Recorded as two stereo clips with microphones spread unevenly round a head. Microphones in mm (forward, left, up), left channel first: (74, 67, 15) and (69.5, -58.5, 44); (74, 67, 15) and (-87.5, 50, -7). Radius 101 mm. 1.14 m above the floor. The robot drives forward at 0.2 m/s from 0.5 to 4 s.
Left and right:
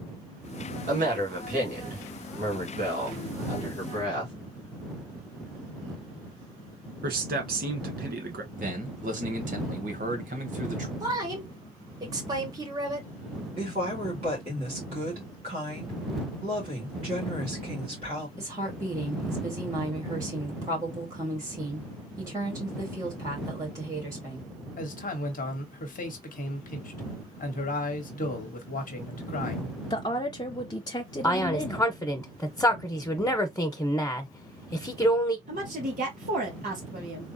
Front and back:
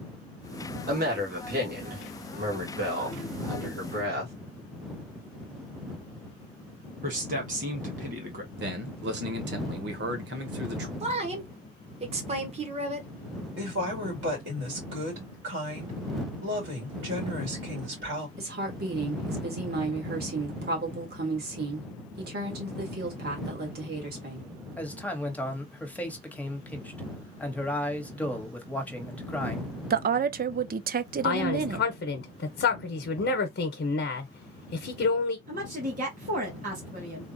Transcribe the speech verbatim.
A matter of opinion, murmured Belle under her breath. Her step seemed to pity the grip. Then, listening intently, we heard coming through the tree. Fine, explained Peter Rabbit. If I were but in this good, kind, loving, generous king's palace. His heart beating, his busy mind rehearsing the probable coming scene, he turned into the field path that led to Haytersbank. As time went on, her face became pinched, and her eyes dull with watching and crying. The auditor would detect it. Ion is confident that Socrates would never think him mad if he could only... How much did he get for it? Asked William.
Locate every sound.
0.9 s a woman speaking: 130° right, 1.4 m; by 4.3 s 145° right, 1.9 m
7.0 s a man speaking: 120° right, 0.9 m
8.5 s a man speaking: 140° right, 0.8 m
11.0 s a woman speaking: 160° right, 0.7 m
13.6 s a woman speaking: 155° right, 2 m
18.4 s a woman speaking: 165° right, 1.5 m
24.8 s a man speaking: 90° left, 1.1 m
29.9 s a woman speaking: 155° left, 0.5 m
31.2 s a man speaking: 20° left, 0.7 m
35.5 s a woman speaking: 130° right, 1.7 m